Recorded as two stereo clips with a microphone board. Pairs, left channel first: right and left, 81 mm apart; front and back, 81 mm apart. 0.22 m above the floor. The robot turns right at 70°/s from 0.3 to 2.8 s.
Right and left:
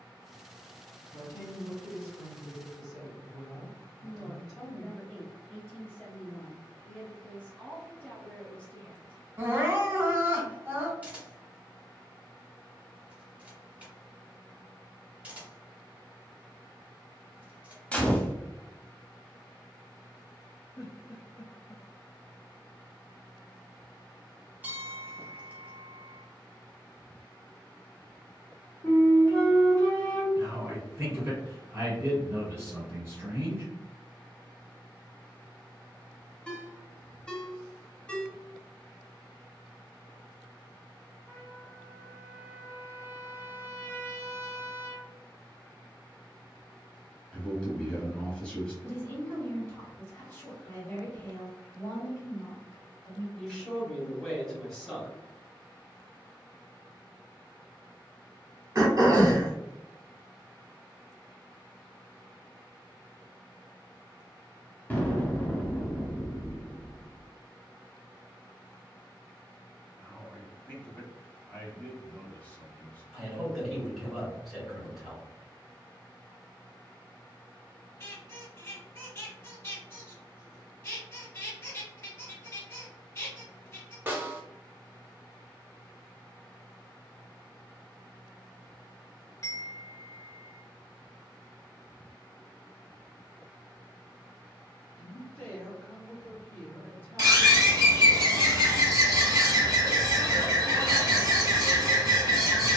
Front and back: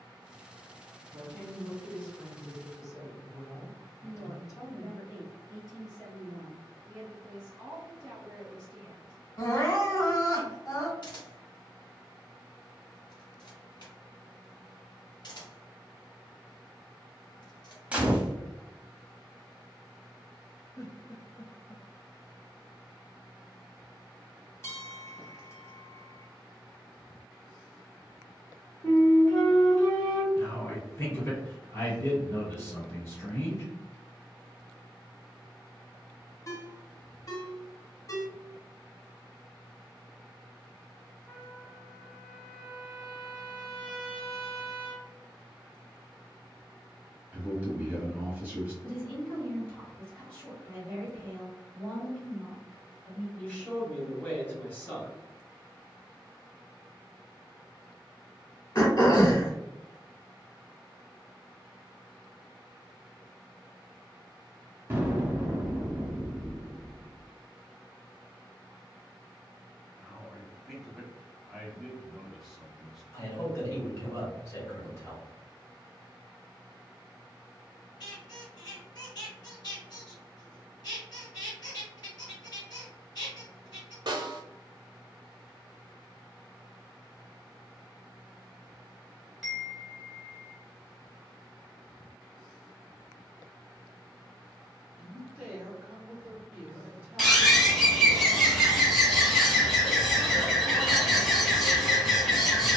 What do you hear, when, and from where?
1.1 s a woman speaking: 130° right, 1.9 m; by 5.0 s 10° right, 1.9 m
4.0 s a woman speaking: 35° right, 1.4 m
6.8 s a woman speaking: 145° right, 1.0 m
9.4 s crying: 30° left, 0.8 m
11.0 s a camera shutter: 20° left, 1.0 m
17.9 s a gunshot: 140° right, 0.7 m
20.8 s a giggle: 50° right, 0.6 m
24.6 s a bell: 30° left, 0.8 m
28.8 s a flute: 45° right, 1.2 m
30.4 s a man speaking: 45° left, 1.6 m
36.5 s a ringtone: 20° right, 0.6 m
41.3 s a trumpet: 85° right, 1.8 m
47.3 s a man speaking: 150° right, 1.1 m
48.8 s a woman speaking: 65° right, 1.5 m
53.4 s a man speaking: 20° right, 1.0 m
58.8 s throat clearing: 45° left, 1.1 m
64.9 s an explosion: 145° right, 0.8 m
70.0 s a man speaking: 100° right, 1.0 m
73.1 s a man speaking: straight ahead, 1.8 m
78.0 s a squeak: 35° right, 1.9 m
84.1 s a snare drum: 155° left, 0.6 m
89.4 s a chime: 90° right, 1.1 m
95.0 s a man speaking: 125° right, 1.4 m
97.2 s a bird: 85° left, 0.8 m